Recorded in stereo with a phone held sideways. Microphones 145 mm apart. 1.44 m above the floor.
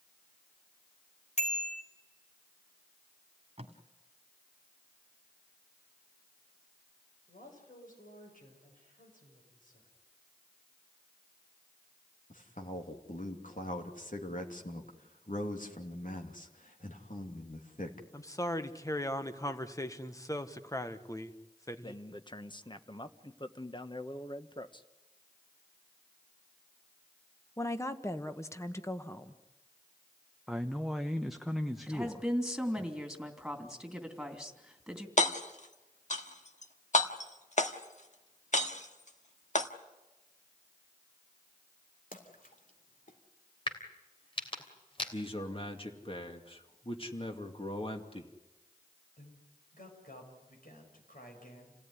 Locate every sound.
1.4 s a bicycle bell: 55° left (ahead or behind), 4.5 m
3.6 s tape being pulled: 45° right (ahead or behind), 1.9 m
7.3 s a woman speaking: 70° left (ahead or behind), 8 m
12.3 s a man speaking: 65° left (ahead or behind), 3 m
18.1 s a man speaking: 25° left (ahead or behind), 1.5 m
21.8 s a man speaking: 35° left (ahead or behind), 1.2 m
27.6 s a woman speaking: 20° left (ahead or behind), 1.3 m
30.5 s a man speaking: centre (ahead or behind), 0.9 m
31.9 s a woman speaking: 5° right (ahead or behind), 3 m
35.2 s hammering: 55° left (ahead or behind), 1.4 m
42.1 s a splash: 70° left (ahead or behind), 3 m
43.7 s a crack: 40° left (ahead or behind), 3 m
45.1 s a man speaking: 40° left (ahead or behind), 2.5 m
49.2 s a man speaking: 80° left, 6 m